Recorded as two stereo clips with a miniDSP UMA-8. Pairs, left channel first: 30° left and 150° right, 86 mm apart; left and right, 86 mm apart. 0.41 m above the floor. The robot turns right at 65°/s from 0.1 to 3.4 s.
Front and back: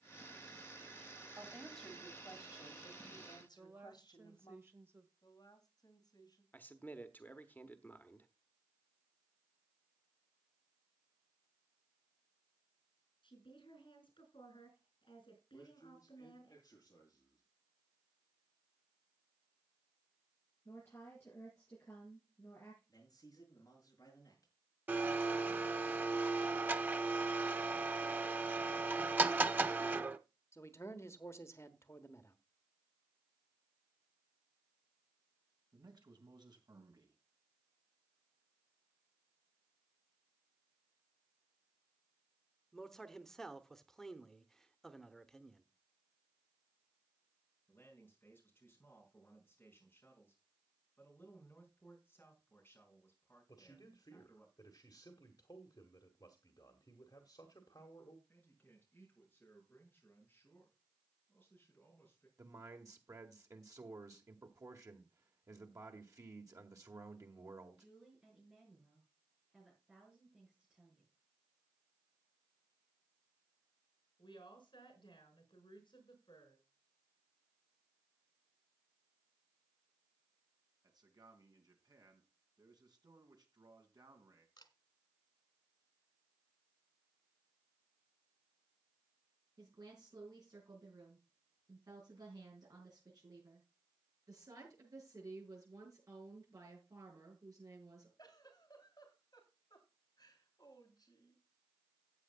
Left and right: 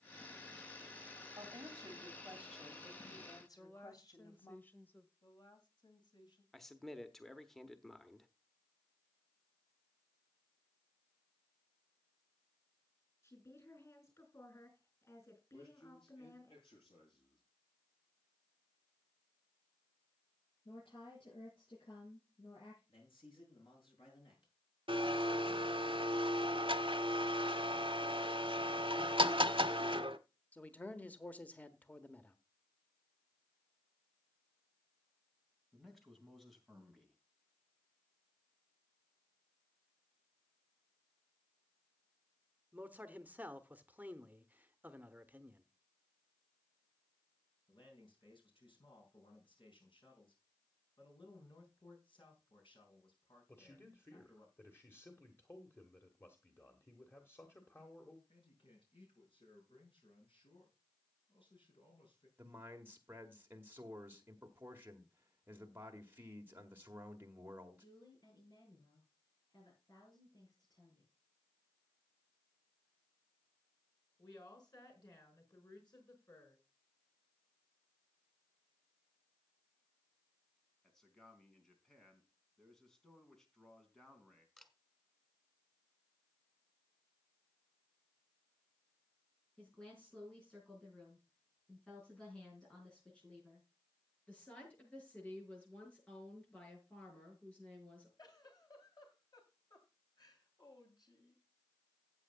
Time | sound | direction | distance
1.4 | a woman speaking | 80° right | 2.5 m
3.6 | a woman speaking | 155° left | 1.5 m
5.2 | a woman speaking | 65° left | 2.5 m
6.5 | a man speaking | 10° left | 1.0 m
13.2 | a woman speaking | 40° left | 6 m
15.5 | a man speaking | 75° left | 8.5 m
20.6 | a woman speaking | 90° left | 6.5 m
22.9 | a man speaking | 75° left | 5.5 m
24.9 | a blender | 85° right | 0.7 m
30.5 | a man speaking | 35° left | 1.1 m
35.7 | a man speaking | straight behind | 3 m
42.7 | a man speaking | 50° right | 1.0 m
47.7 | a man speaking | 95° left | 4.5 m
53.5 | a man speaking | 35° left | 1.5 m
58.3 | a man speaking | 95° left | 6 m
62.4 | a man speaking | 140° right | 1.7 m
67.8 | a woman speaking | 130° left | 6.5 m
74.2 | a woman speaking | 50° left | 5.5 m
80.8 | a man speaking | 175° left | 3 m
84.6 | a camera shutter | 10° left | 1.6 m
89.6 | a woman speaking | 170° left | 4.5 m
94.3 | a woman speaking | 165° left | 6.5 m
98.2 | a giggle | 60° left | 3 m